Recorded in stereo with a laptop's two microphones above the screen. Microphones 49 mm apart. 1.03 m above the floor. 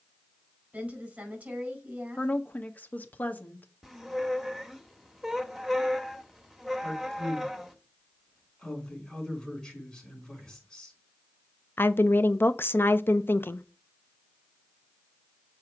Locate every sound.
0.7 s a woman speaking: 25° right (ahead or behind), 4.5 m
2.2 s a woman speaking: 35° left (ahead or behind), 1.5 m
3.8 s a squeak: centre (ahead or behind), 0.9 m
6.8 s a man speaking: 15° left (ahead or behind), 6 m
11.8 s a woman speaking: 45° left (ahead or behind), 0.6 m